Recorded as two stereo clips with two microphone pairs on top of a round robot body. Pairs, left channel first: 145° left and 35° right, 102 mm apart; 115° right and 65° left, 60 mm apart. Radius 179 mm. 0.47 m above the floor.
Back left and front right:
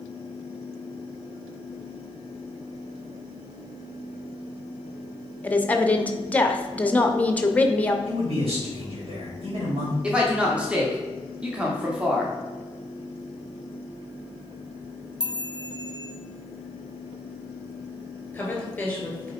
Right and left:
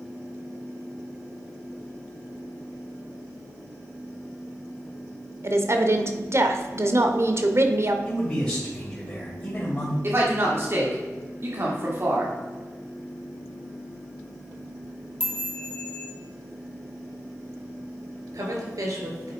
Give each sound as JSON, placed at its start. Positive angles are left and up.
{"t": 5.4, "sound": "a woman speaking", "azimuth_deg": 70, "distance_m": 1.2}
{"t": 8.1, "sound": "a man speaking", "azimuth_deg": -50, "distance_m": 3.0}
{"t": 10.0, "sound": "a man speaking", "azimuth_deg": 35, "distance_m": 1.9}
{"t": 15.2, "sound": "a chime", "azimuth_deg": -50, "distance_m": 1.6}
{"t": 18.3, "sound": "a woman speaking", "azimuth_deg": 65, "distance_m": 3.0}